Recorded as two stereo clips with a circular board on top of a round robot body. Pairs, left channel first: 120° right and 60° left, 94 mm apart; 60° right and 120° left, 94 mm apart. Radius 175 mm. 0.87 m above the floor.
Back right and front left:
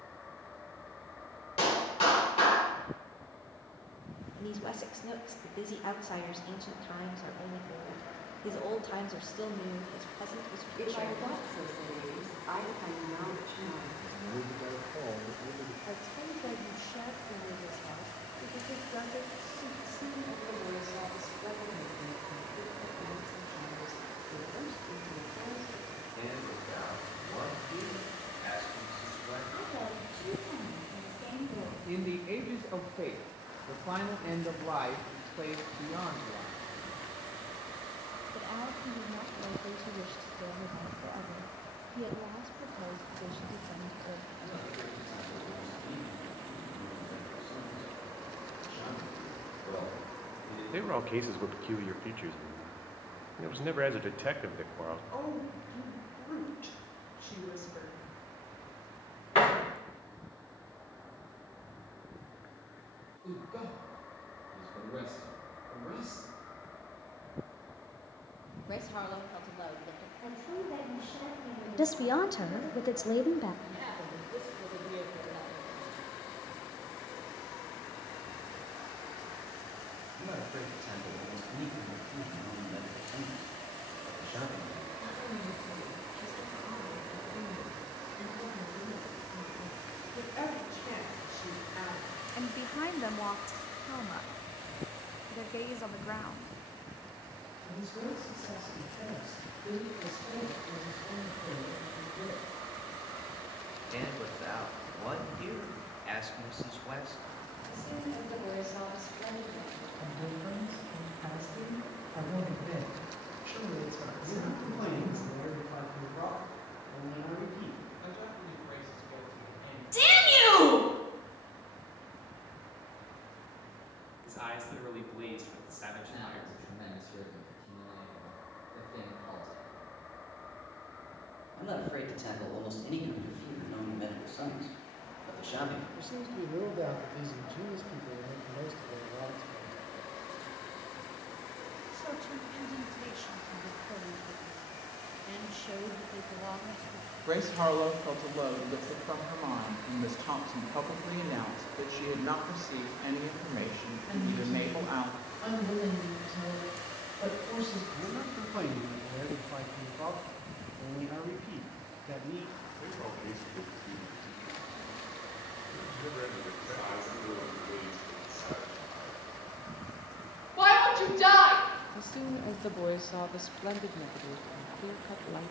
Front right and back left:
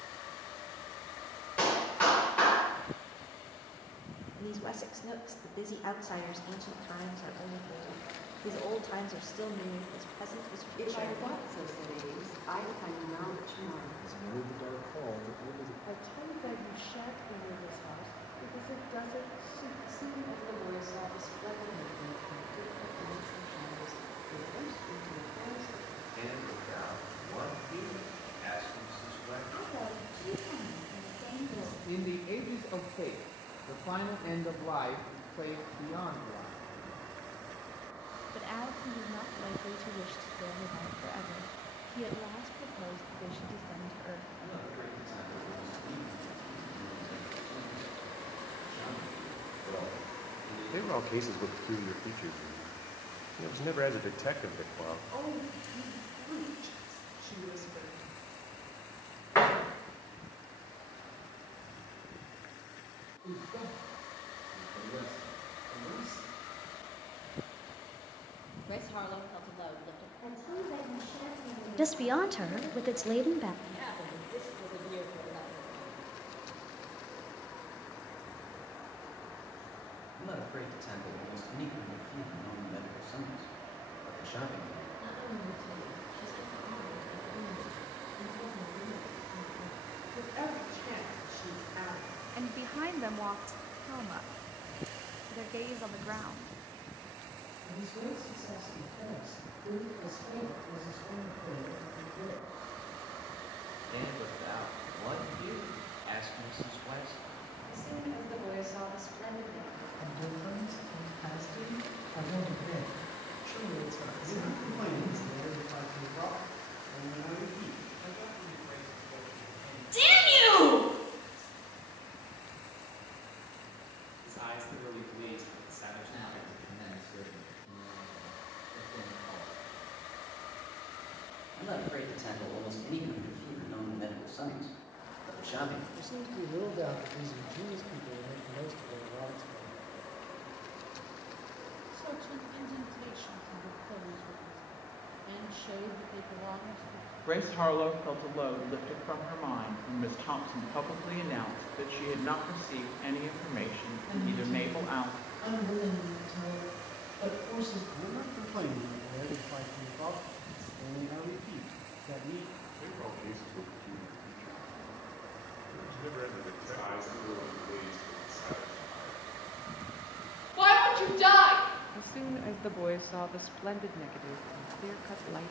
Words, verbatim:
These Wessex nooks, the busy outsiders' ancient times are only old. His old times are still new, his present is future. If I thought so, said Ames, I'd tell you now that you know. As near as I recall, only the... I tell you that you shan't enter this house because it doesn't suit. Soon as the voice of this rebel maiden can pick up the some shadows, they burst into the forest. And without one key, asking subscribers. I got two times in the same door. In the ages of faith, the final end of life is placed beyond life. But as he was not likely to wish to spare her life forever, he at last proposed that they should descend to earth. It's not the great disciples were just leaving you. You were there for some reason. John, well, they were all cases with peculiar features. And it was never as a detective that quarreled. Oh, you brute, she whispered. Who's that? Arrest. Arrest. Grace Harlow felt a load lifted. I tell you that you shan't even... This beyond her, with its laden back. Happily, this was a vehicle without no pain. I'm not afraid to tackle almost any kind of theme among the medical centers. But the shopping thing... Not only the two. She said to Olive that only the two. And told him Elliot was not one. With every chance that she was out. And behind them walked Helma, their gaze on the ground. But his great success in Paris proved as fatal as his own affair at Madrid. And without one cue, asked Missus West. As soon as the boys saw the splendid maiden. Our dear friends, Aunt Pasty, I won't admit. Surely it's not. You're not complaining that Mary replied to your problem. Only I repeat, I don't believe Grace has spoken to any. Damn you! His eyes literally blazed with a savage fire. Now it's a tremendous rhythm of maniacal, a thing called. I'm not afraid to tackle almost any kind of fear known in medical science. But the shopping... There seems to be little doubt that these ingenious people will make the most of their allotted spare time. Such an indentation can dispose with them, and showed that they belonged to the... Grace Harlow felt a load lifted from her mind when Miss Thompson publicly announced that she had not received any information from either Mabel Allen... Unwillingly, I tell her, but forces... I am not complaining that Blair replied to your problem. Only I repeat, that me... They were all cases with peculiar features. And it was never as a detective... His eyes literally blazed with savage fire. Why won't you die? As soon as the boys saw the splendid negative in clear-cut light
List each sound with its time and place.
1.6 s a clap: 135° right, 3.5 m
4.4 s a woman speaking: 95° right, 1.2 m
10.8 s a woman speaking: straight ahead, 1.7 m
14.0 s a man speaking: 10° right, 1.0 m
15.9 s a woman speaking: 75° right, 1.1 m
19.8 s a woman speaking: 95° left, 1.2 m
26.1 s a man speaking: 165° right, 4 m
29.5 s a woman speaking: 90° right, 2 m
31.9 s a man speaking: 10° right, 0.7 m
38.4 s a woman speaking: 25° left, 0.8 m
44.4 s a man speaking: 90° right, 3 m
50.7 s a man speaking: 10° right, 0.7 m
55.1 s a woman speaking: 175° left, 1.9 m
59.4 s a door slam: 120° right, 2.0 m
63.2 s a man speaking: 155° left, 4 m
68.7 s a woman speaking: 80° right, 1.1 m
70.2 s a woman speaking: 65° right, 2.5 m
71.8 s a woman speaking: 155° right, 0.6 m
73.6 s a man speaking: 25° left, 1.6 m
80.2 s a man speaking: 5° left, 1.7 m
85.0 s a woman speaking: 145° left, 4 m
90.1 s a woman speaking: straight behind, 2 m
92.3 s a woman speaking: straight behind, 0.5 m
97.6 s a man speaking: 160° left, 4.5 m
103.9 s a man speaking: 145° left, 1.6 m
107.7 s a woman speaking: 155° right, 3 m
110.0 s a woman speaking: 10° right, 2.5 m
114.2 s a man speaking: 135° right, 4.5 m
118.0 s a woman speaking: 90° right, 4.5 m
119.9 s a shout: 60° right, 1.9 m
124.2 s a man speaking: 140° left, 3 m
126.1 s a man speaking: 70° right, 3 m
131.6 s a man speaking: 120° right, 2.5 m
135.9 s a man speaking: 80° left, 1.2 m
141.9 s a man speaking: 155° left, 1.1 m
147.3 s a woman speaking: 10° left, 1.0 m
154.1 s a woman speaking: 160° left, 5.5 m
157.9 s a man speaking: 130° left, 1.2 m
162.8 s a man speaking: straight behind, 1.5 m
166.6 s a man speaking: 115° right, 2.5 m
170.6 s a shout: 70° right, 2.5 m
171.9 s a woman speaking: 130° right, 0.5 m